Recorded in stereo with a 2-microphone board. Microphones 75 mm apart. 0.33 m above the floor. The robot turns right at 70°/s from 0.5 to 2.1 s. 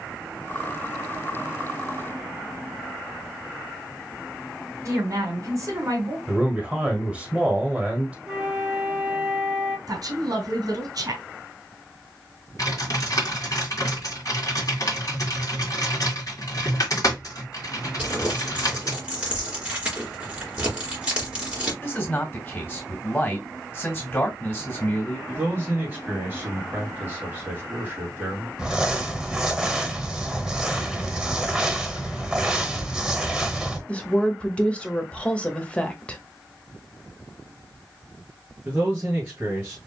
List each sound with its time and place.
4.8 s a woman speaking: 45° right (ahead or behind), 2 m
6.3 s a man speaking: 10° right (ahead or behind), 1.4 m
8.3 s a flute: 20° right (ahead or behind), 2.5 m
9.9 s a woman speaking: 55° right (ahead or behind), 3 m
12.6 s typing on a keyboard: 55° left (ahead or behind), 2 m
18.0 s crumpling: 15° right (ahead or behind), 2.5 m
21.8 s a man speaking: 30° left (ahead or behind), 2 m
25.3 s a man speaking: 25° right (ahead or behind), 2.5 m
28.6 s crumpling: 10° right (ahead or behind), 1.0 m
33.9 s a woman speaking: 15° left (ahead or behind), 0.9 m
38.6 s a man speaking: 15° right (ahead or behind), 1.8 m